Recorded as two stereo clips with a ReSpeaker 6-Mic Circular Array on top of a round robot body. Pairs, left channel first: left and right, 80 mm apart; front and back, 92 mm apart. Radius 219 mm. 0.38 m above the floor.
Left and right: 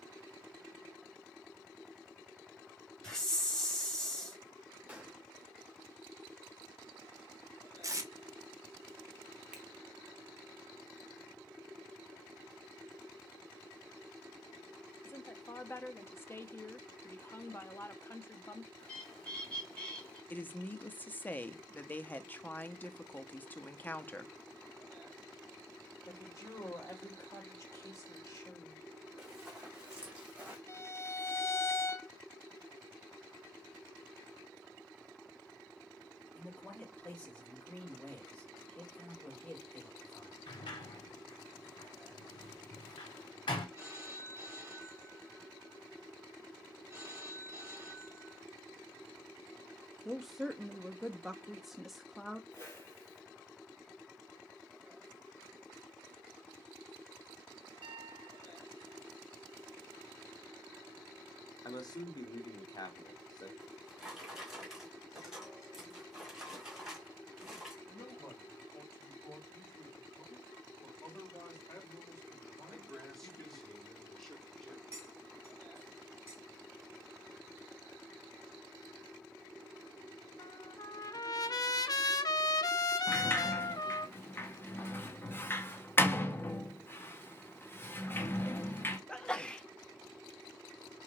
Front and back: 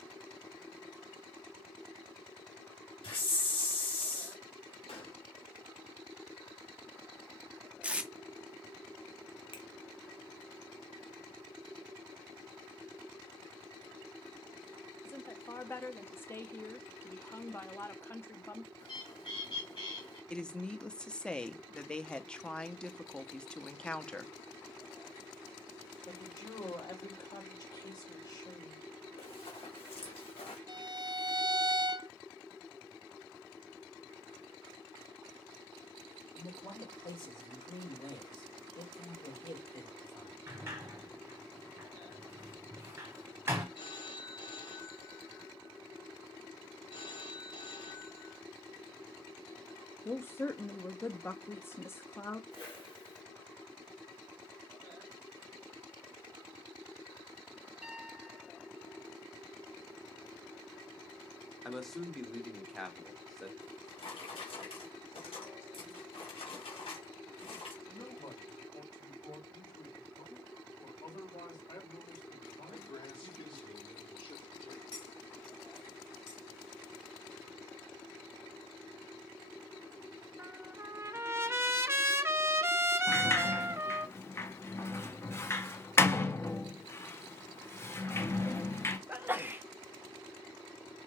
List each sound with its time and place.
3.0 s a hiss: 10° left, 3 m
4.9 s a gunshot: 15° right, 1.6 m
7.8 s tape being pulled: 110° right, 1.0 m
9.5 s a finger snap: 10° right, 1.4 m
15.1 s a woman speaking: 50° left, 1.0 m
18.8 s a bird: 20° left, 2.5 m
20.3 s a woman speaking: 65° left, 0.8 m
26.1 s a woman speaking: 40° left, 2.5 m
29.2 s running footsteps: 5° right, 2.5 m; by 30.6 s 20° right, 2 m
30.7 s a violin: 140° left, 0.9 m
36.4 s a man speaking: 20° left, 3 m
40.5 s a sliding door: 115° left, 0.6 m
43.8 s a phone ringing: 25° right, 1.8 m
50.0 s a woman speaking: 5° right, 0.8 m
52.5 s a whoosh: 30° left, 3 m
57.8 s a piano: 100° right, 0.6 m
61.6 s a man speaking: 85° left, 1.3 m
63.6 s a drawer: 5° right, 2 m
67.8 s a man speaking: 40° left, 3 m
72.6 s a man speaking: 5° left, 2.5 m
74.9 s cutlery clinking: 30° right, 1.7 m
80.4 s a trumpet: 120° left, 0.7 m
83.1 s a sliding door: 45° left, 0.9 m
89.1 s a sneeze: 150° left, 0.8 m